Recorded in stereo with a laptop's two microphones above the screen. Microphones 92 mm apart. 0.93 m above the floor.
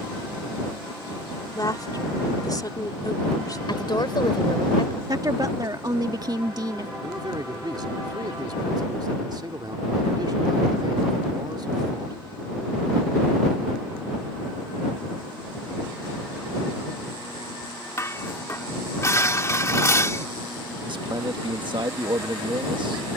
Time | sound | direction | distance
1.6 | a woman speaking | 45° left (ahead or behind) | ?
3.7 | a woman speaking | 55° left (ahead or behind) | ?
5.1 | a woman speaking | 50° right (ahead or behind) | ?
7.0 | a man speaking | 55° right (ahead or behind) | ?
18.0 | dishes clattering | 35° left (ahead or behind) | ?
20.9 | a man speaking | 60° right (ahead or behind) | ?